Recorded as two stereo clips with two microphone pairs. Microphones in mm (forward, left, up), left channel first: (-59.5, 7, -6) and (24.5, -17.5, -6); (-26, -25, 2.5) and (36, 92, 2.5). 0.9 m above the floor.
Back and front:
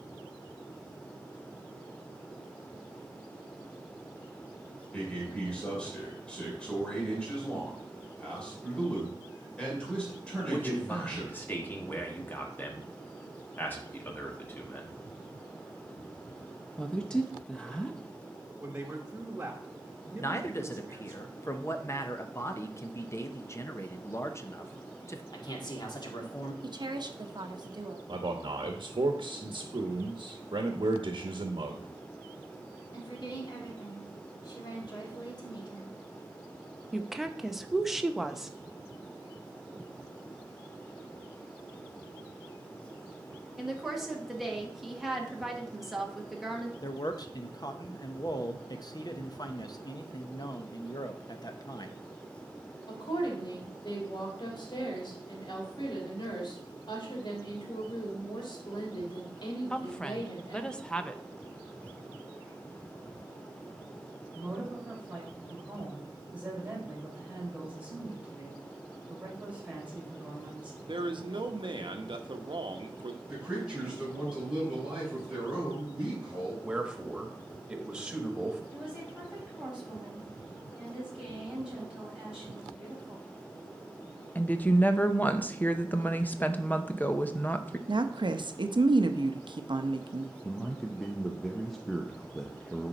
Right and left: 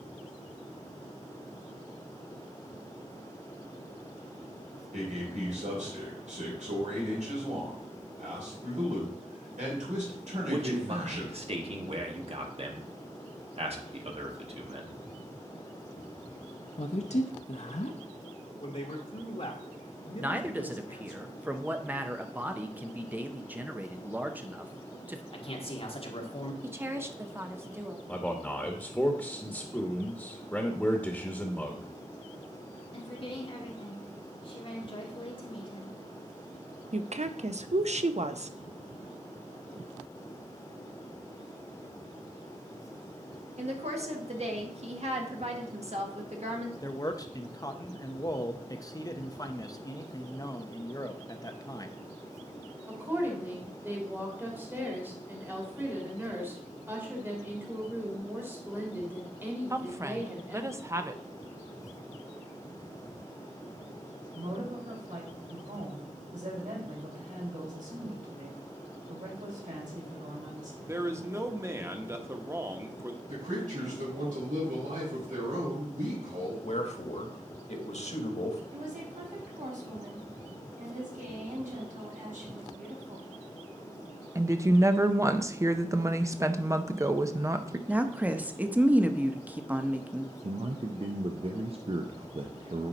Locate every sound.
4.9 s a man speaking: 85° left, 3 m
10.4 s a man speaking: 100° left, 1.5 m
16.8 s a woman speaking: 120° right, 0.7 m
18.6 s a man speaking: 90° right, 1.0 m
20.2 s a man speaking: 130° left, 0.7 m
25.3 s a man speaking: 160° right, 1.6 m
26.6 s a woman speaking: 5° right, 0.9 m
28.1 s a man speaking: 35° right, 0.8 m
32.9 s a woman speaking: 165° right, 2.5 m
36.9 s a woman speaking: 75° left, 0.6 m
43.6 s a woman speaking: 70° left, 1.5 m
46.8 s a man speaking: 175° right, 0.7 m
52.9 s a woman speaking: 135° left, 2.5 m
59.7 s a woman speaking: 100° left, 0.5 m
64.3 s a woman speaking: 60° left, 4.5 m
70.8 s a man speaking: 5° right, 0.9 m
73.3 s a man speaking: 65° left, 5 m
76.6 s a man speaking: 95° right, 1.3 m
78.7 s a woman speaking: 65° left, 4.5 m
84.3 s a woman speaking: 110° left, 0.6 m
87.9 s a woman speaking: 10° right, 0.7 m
90.4 s a man speaking: 80° left, 0.6 m